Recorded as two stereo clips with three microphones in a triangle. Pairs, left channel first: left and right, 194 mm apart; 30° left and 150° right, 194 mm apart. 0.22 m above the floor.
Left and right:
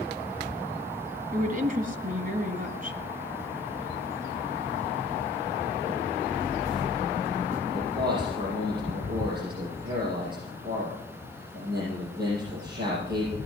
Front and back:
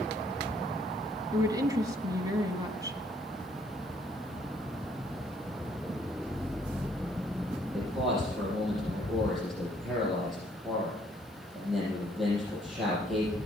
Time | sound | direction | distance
1.3 | a woman speaking | 85° right | 1.9 m
7.7 | a man speaking | 60° right | 7 m